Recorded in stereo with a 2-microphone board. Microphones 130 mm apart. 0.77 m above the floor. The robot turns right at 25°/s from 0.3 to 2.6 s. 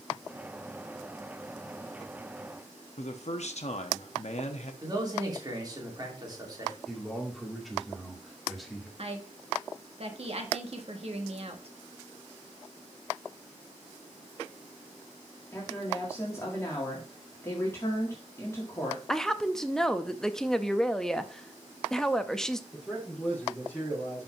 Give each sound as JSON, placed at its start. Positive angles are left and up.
{"t": 3.0, "sound": "a man speaking", "side_deg": 60, "distance_m": 0.8}
{"t": 4.8, "sound": "a man speaking", "side_deg": -30, "distance_m": 2.5}
{"t": 6.9, "sound": "a man speaking", "side_deg": 0, "distance_m": 2.0}
{"t": 9.0, "sound": "a woman speaking", "side_deg": -50, "distance_m": 1.3}
{"t": 15.5, "sound": "a woman speaking", "side_deg": 20, "distance_m": 1.9}
{"t": 19.1, "sound": "a woman speaking", "side_deg": 5, "distance_m": 0.6}
{"t": 22.7, "sound": "a man speaking", "side_deg": 10, "distance_m": 4.0}